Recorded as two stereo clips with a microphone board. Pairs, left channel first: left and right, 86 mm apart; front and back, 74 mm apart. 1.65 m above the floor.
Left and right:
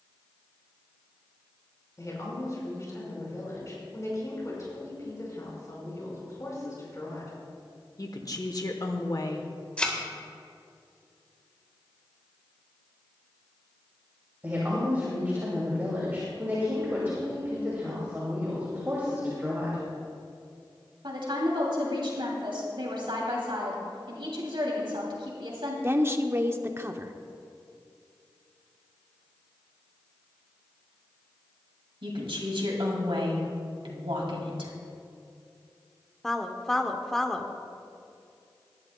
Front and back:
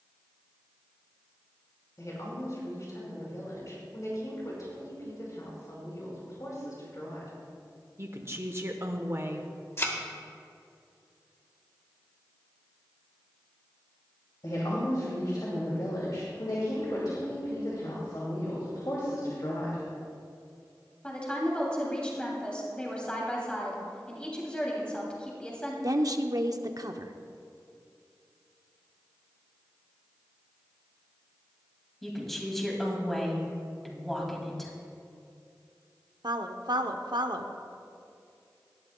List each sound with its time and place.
2.0 s a woman speaking: 40° left, 5 m
8.0 s a woman speaking: 130° left, 1.0 m
9.8 s a thud: 25° left, 1.7 m
14.4 s a woman speaking: 25° right, 2.5 m
21.0 s a woman speaking: 75° right, 2.5 m
25.8 s a woman speaking: 150° right, 0.7 m
32.0 s a woman speaking: 85° right, 2.5 m
36.2 s a woman speaking: 175° left, 0.7 m